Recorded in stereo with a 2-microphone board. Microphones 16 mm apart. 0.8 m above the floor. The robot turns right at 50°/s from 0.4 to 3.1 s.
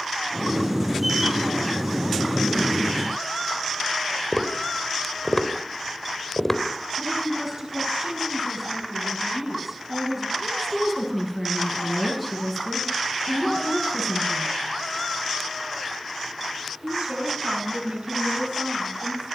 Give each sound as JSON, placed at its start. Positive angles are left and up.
{"t": 4.3, "sound": "tapping", "side_deg": 15, "distance_m": 3.5}
{"t": 7.0, "sound": "a woman speaking", "side_deg": -20, "distance_m": 8.0}
{"t": 10.4, "sound": "a woman speaking", "side_deg": 10, "distance_m": 10.0}
{"t": 16.8, "sound": "a woman speaking", "side_deg": -70, "distance_m": 7.5}